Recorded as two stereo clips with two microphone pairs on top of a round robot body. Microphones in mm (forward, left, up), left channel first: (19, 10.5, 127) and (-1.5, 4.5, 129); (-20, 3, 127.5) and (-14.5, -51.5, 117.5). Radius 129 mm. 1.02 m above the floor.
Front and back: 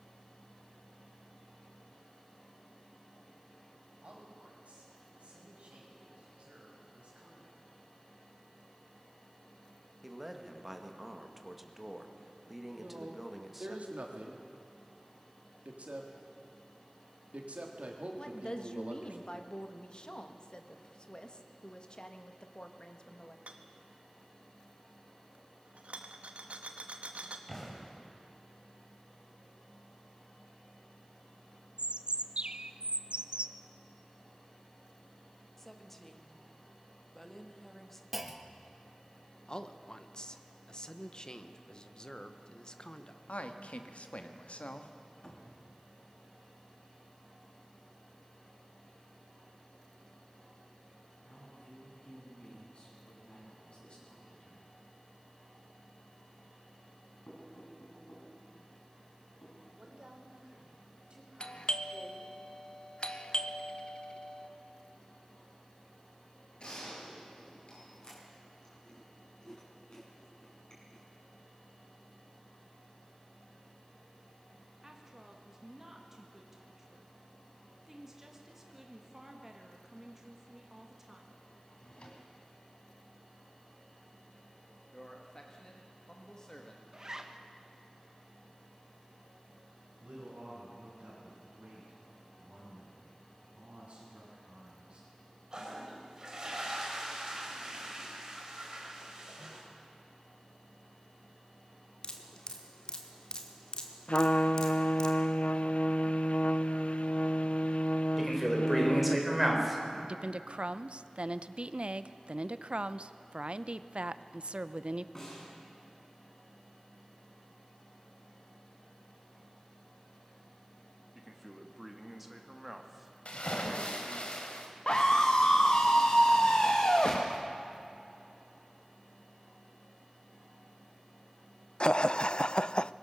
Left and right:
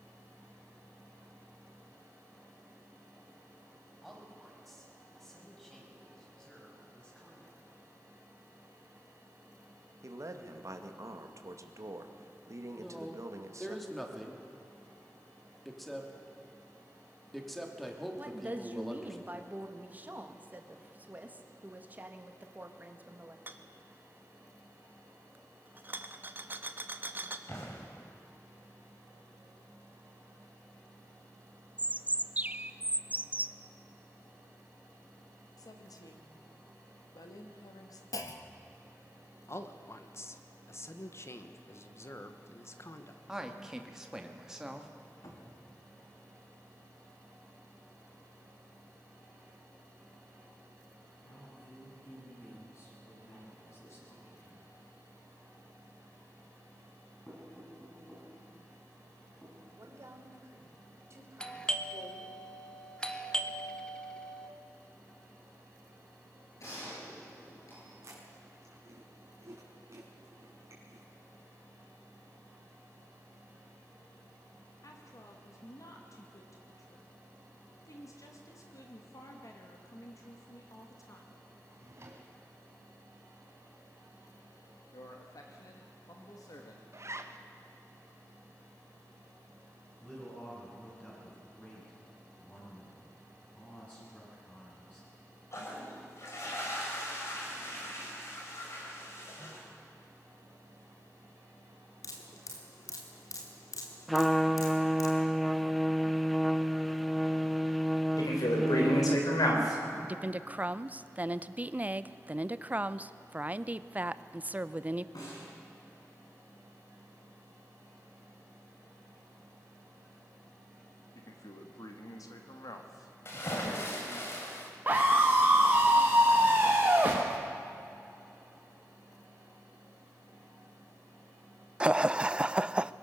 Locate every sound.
4.0 s a man speaking: 175° right, 7 m; by 7.5 s 160° left, 7.5 m
10.0 s a man speaking: 80° right, 2 m
12.8 s a man speaking: 175° right, 3 m
18.2 s a woman speaking: 30° right, 1.9 m
23.5 s a rattle: 140° right, 1.0 m
27.5 s an explosion: 105° left, 0.9 m
31.8 s a bird: 140° right, 0.8 m
35.6 s a woman speaking: 90° left, 1.7 m
38.1 s a clunk: 115° left, 1.4 m
39.5 s a man speaking: 55° left, 1.4 m
43.3 s a man speaking: 5° right, 1.5 m
45.2 s a cupboard door: 70° left, 2.5 m
51.2 s a man speaking: 55° left, 9.5 m
57.3 s knocking: 15° left, 6 m
59.8 s a woman speaking: 120° right, 4 m
61.4 s a doorbell: 15° left, 1.5 m
66.6 s a gunshot: 60° left, 7.5 m
68.0 s chewing: 45° right, 5 m
74.8 s a woman speaking: 120° left, 2 m
81.7 s a drawer: 35° right, 1.9 m
84.9 s a man speaking: 75° left, 1.7 m
86.9 s a zipper: 105° right, 1.5 m
90.0 s a man speaking: 155° left, 8 m
95.5 s a toilet flushing: 135° left, 4 m
102.0 s dripping: 70° left, 0.9 m
104.1 s a trumpet: straight ahead, 0.6 m
108.2 s a man speaking: 110° left, 4 m
110.1 s a woman speaking: 140° right, 0.8 m
115.2 s a snare drum: 80° left, 9 m
121.2 s a man speaking: 115° left, 2 m
123.2 s a splash: 45° left, 2 m
124.9 s a scream: 30° right, 1.7 m
131.8 s laughter: 20° right, 0.5 m